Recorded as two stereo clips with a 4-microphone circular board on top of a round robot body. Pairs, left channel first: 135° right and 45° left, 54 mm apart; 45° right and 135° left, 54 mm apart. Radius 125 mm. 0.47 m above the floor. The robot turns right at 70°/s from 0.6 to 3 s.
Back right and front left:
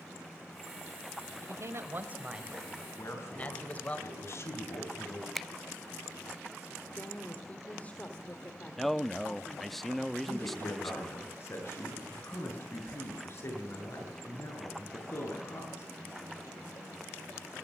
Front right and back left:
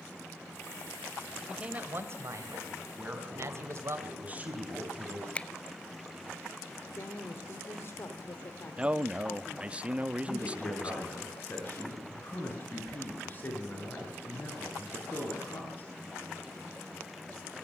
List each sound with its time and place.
1.4 s a man speaking: 50° left, 2.5 m; by 4.0 s 160° left, 2.5 m
3.0 s a man speaking: 170° right, 4.5 m; by 5.2 s 165° right, 4.5 m
5.3 s a finger snap: 55° right, 0.8 m
6.9 s a woman speaking: 75° right, 1.7 m
8.8 s a man speaking: 140° left, 0.7 m
10.2 s a man speaking: 100° right, 7.5 m